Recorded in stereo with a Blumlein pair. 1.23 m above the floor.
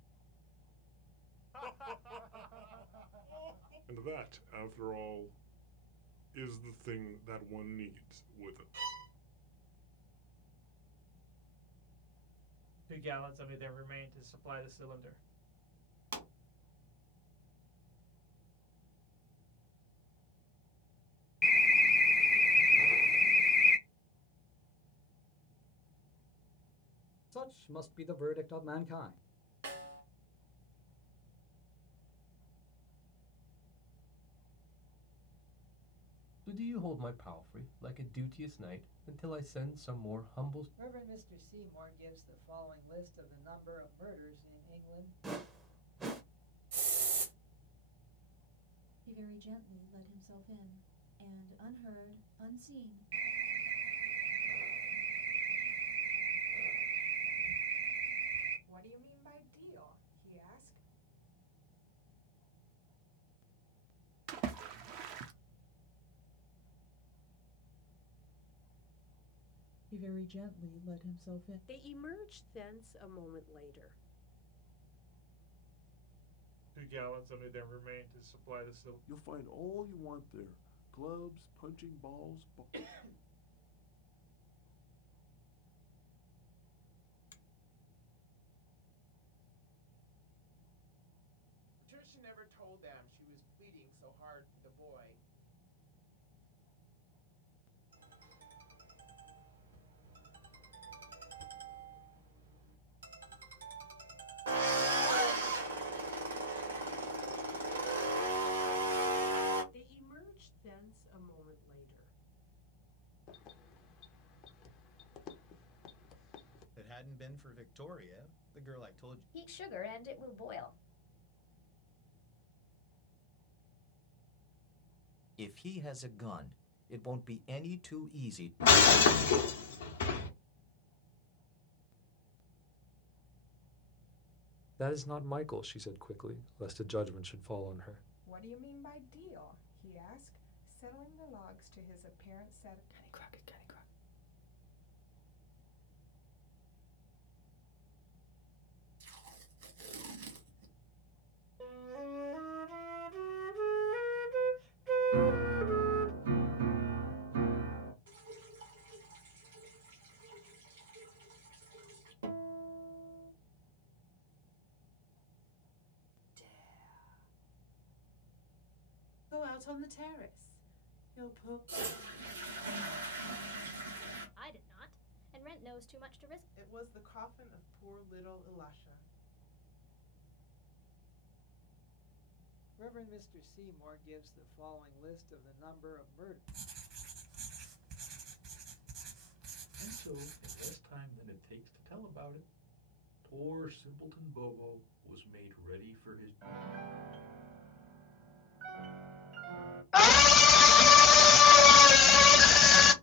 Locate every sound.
1.5 s laughter: 15° left, 0.7 m; by 3.8 s 60° right, 1.4 m
3.9 s a man speaking: 45° right, 0.7 m
8.7 s a violin: 60° right, 1.1 m
12.9 s a man speaking: 50° right, 1.0 m
16.1 s a pop: 65° right, 1.5 m
21.4 s an alarm: 10° left, 0.6 m
27.3 s a man speaking: 20° left, 0.7 m
29.6 s a snare drum: 65° right, 1.6 m
36.5 s a man speaking: straight ahead, 0.8 m
40.8 s a man speaking: 60° right, 1.1 m
45.2 s a whoosh: 15° right, 0.7 m
46.7 s a hiss: 60° right, 1.1 m
49.1 s a woman speaking: 60° right, 1.2 m
53.1 s an alarm: 50° right, 1.0 m
58.7 s a woman speaking: 65° right, 1.4 m
64.3 s a splash: 40° right, 0.5 m
69.9 s a woman speaking: 5° right, 0.7 m
71.7 s a woman speaking: 20° left, 0.6 m
76.8 s a man speaking: 55° right, 0.9 m
79.1 s a man speaking: 45° left, 0.5 m
82.7 s a cough: 65° right, 1.2 m
87.3 s a finger snap: 70° left, 0.8 m
91.8 s a woman speaking: 65° right, 1.2 m
97.9 s a ringtone: 70° right, 1.5 m
104.5 s a drill: 70° right, 1.2 m
109.7 s a woman speaking: 45° left, 1.2 m
113.3 s keys jangling: 35° left, 0.7 m
116.8 s a man speaking: straight ahead, 0.7 m
119.3 s a woman speaking: 45° left, 1.1 m
125.4 s a man speaking: straight ahead, 0.7 m
128.6 s breaking glass: 65° left, 0.9 m
134.8 s a man speaking: straight ahead, 0.6 m
138.3 s a woman speaking: 55° left, 1.2 m
142.9 s whispering: 60° left, 0.6 m
149.0 s tape being pulled: 55° right, 1.2 m
151.6 s a flute: 20° right, 0.7 m
155.1 s a piano: 60° right, 1.5 m
158.1 s dripping: 60° right, 1.4 m
162.2 s a guitar: 65° right, 1.0 m
166.4 s whispering: 65° right, 1.3 m
169.3 s a woman speaking: 65° left, 1.2 m
171.7 s a toilet flushing: 70° right, 1.1 m
174.4 s a woman speaking: 5° right, 0.7 m
176.6 s a woman speaking: 55° left, 1.2 m
182.8 s a man speaking: 45° left, 0.7 m
186.5 s writing: 35° right, 0.9 m
189.8 s a man speaking: 65° right, 1.3 m
196.4 s a piano: 35° right, 0.9 m
199.9 s a scream: 25° left, 0.8 m